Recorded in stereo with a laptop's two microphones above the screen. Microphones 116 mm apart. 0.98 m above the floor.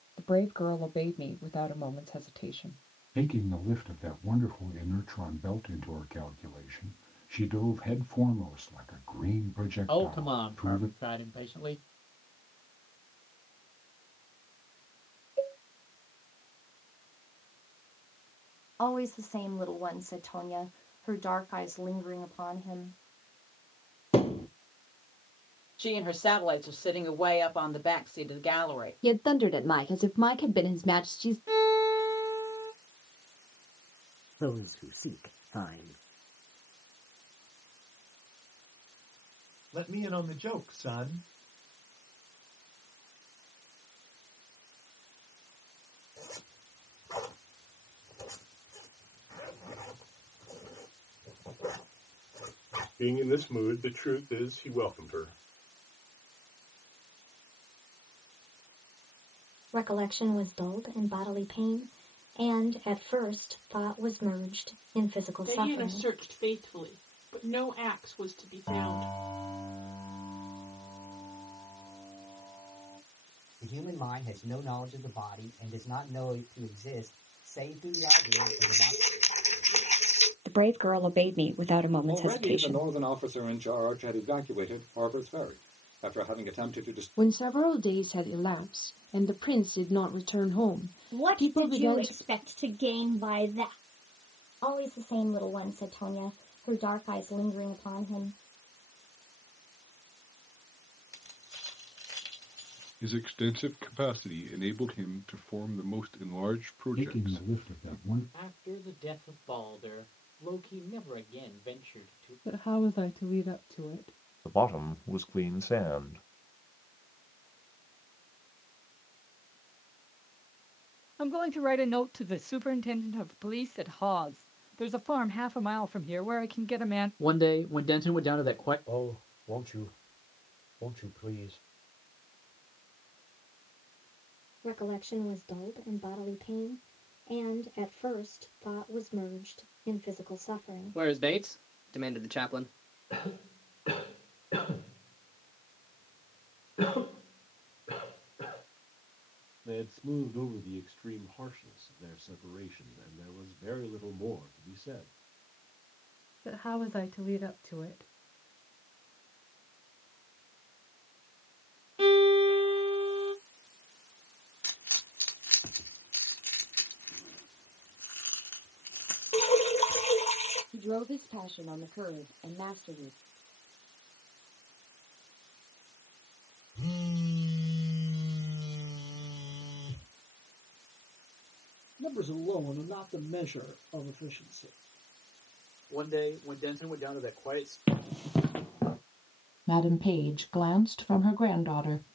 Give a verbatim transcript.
The brave girl obeyed me without a moment's hesitation. Taking the lift of that wonderful inertron belt into her calculation, she dove head foremost like a green projectile. Oh, come on, Parvin cried impatiently. Always the same, little one, said Tonya, her dark eyes lingering upon him. She and her satellites are sitting away up on the back seat of the gallery. He had thundered at Mike as if Mike had been His Majesty's... Those who seek, find. Let me in on the joke, son. Being in this mood, the truth is he welcomed her. Recollection was dulled in bodily pain, and, at first, thought was merged in physical suffering. Diana searched faithfully, but no axe was to be found. The human mind has no knowledge of the body and does not know it to exist, save through the idea of the body. The brave girl obeyed me without a moment's Already hesitation. The Northern officer in charge had evacuated Harper's Ferry, after having attempted to... Dis- when several days had elapsed, and the prince did not return home, what people did you expect to gain by that? Always the same, little one, said Tonya, her dark eyes lingering upon him. His extensive capacity enabled him to form the most enlarged projects. Taking the lift of that one. After the death of Balder, Loki never again ventured to... But how was I to lead up to it? The bottom was clean sand. I'm going to write a note to the superintendent of police at Hawes. There's a farm half a mile from here where I can get a man... One day, when Denton went down to that quiet... Oh, won't you? Won't you, please? Recollection was dulled in bodily pain, and, at first, thought was merged in physical suffering. Where is Bates? Demanded the chaplain. They had smoothed over the extreme harshness of their separation, and there was very little more to be said. But how was I to lead up to it? He drove his passion on the curve and mastered it. Numbers alone are not the measure of efficiency. One day, when Denton went down to that quiet... Madame Page glanced from her granddaughter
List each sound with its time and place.
0.2 s a woman speaking: 50° left (ahead or behind), 0.5 m
3.1 s a man speaking: centre (ahead or behind), 2.0 m
9.9 s a man speaking: 45° left (ahead or behind), 1.2 m
15.4 s a cowbell: 50° left (ahead or behind), 2.5 m
18.8 s a woman speaking: 20° left (ahead or behind), 1.7 m
24.1 s a thud: 55° left (ahead or behind), 2.5 m
25.8 s a woman speaking: 40° left (ahead or behind), 1.8 m
29.0 s a woman speaking: 40° left (ahead or behind), 0.7 m
31.5 s a violin: 25° right (ahead or behind), 0.6 m
34.4 s a man speaking: 20° left (ahead or behind), 0.6 m
39.7 s a man speaking: 40° right (ahead or behind), 1.5 m
46.2 s a zipper: 30° left (ahead or behind), 3 m
53.0 s a man speaking: 30° left (ahead or behind), 3 m
59.7 s a woman speaking: 50° right (ahead or behind), 1.4 m
65.5 s a woman speaking: 40° left (ahead or behind), 2.5 m
68.7 s a piano: 35° left (ahead or behind), 3 m
73.6 s a man speaking: 25° left (ahead or behind), 3 m
77.9 s scissors: 75° left (ahead or behind), 0.5 m
80.5 s a woman speaking: 65° right (ahead or behind), 0.8 m
82.1 s a man speaking: 85° right, 1.3 m
87.2 s a woman speaking: 40° left (ahead or behind), 0.8 m
91.1 s a woman speaking: 65° right (ahead or behind), 0.9 m
94.6 s a woman speaking: 50° left (ahead or behind), 0.9 m
101.1 s keys jangling: 35° left (ahead or behind), 3 m
103.0 s a man speaking: 10° right (ahead or behind), 1.2 m
107.0 s a man speaking: 70° left (ahead or behind), 1.4 m
108.3 s a man speaking: 45° left (ahead or behind), 2.5 m
112.5 s a woman speaking: 50° left (ahead or behind), 0.6 m
114.5 s a man speaking: 25° left (ahead or behind), 0.6 m
121.2 s a man speaking: centre (ahead or behind), 0.6 m
127.2 s a man speaking: 40° left (ahead or behind), 0.6 m
128.9 s a man speaking: 40° left (ahead or behind), 2.5 m
134.6 s a woman speaking: 65° left (ahead or behind), 2.5 m
140.9 s a man speaking: 5° right (ahead or behind), 1.6 m
143.1 s a cough: 60° left (ahead or behind), 2.5 m
149.7 s a man speaking: 15° right (ahead or behind), 1.9 m
156.4 s a woman speaking: 15° left (ahead or behind), 0.7 m
162.0 s a violin: 55° right (ahead or behind), 1.0 m
164.6 s a dropped coin: 20° left (ahead or behind), 1.1 m
169.3 s dripping: 70° left (ahead or behind), 0.7 m
170.7 s a woman speaking: 45° right (ahead or behind), 1.4 m
176.8 s a phone buzzing: 30° left (ahead or behind), 3 m
182.0 s a man speaking: 70° left (ahead or behind), 2 m
185.9 s a man speaking: 30° left (ahead or behind), 3 m
187.9 s running footsteps: 15° right (ahead or behind), 1.2 m; by 189.0 s 25° left (ahead or behind), 1.3 m
189.7 s a woman speaking: 45° left (ahead or behind), 0.9 m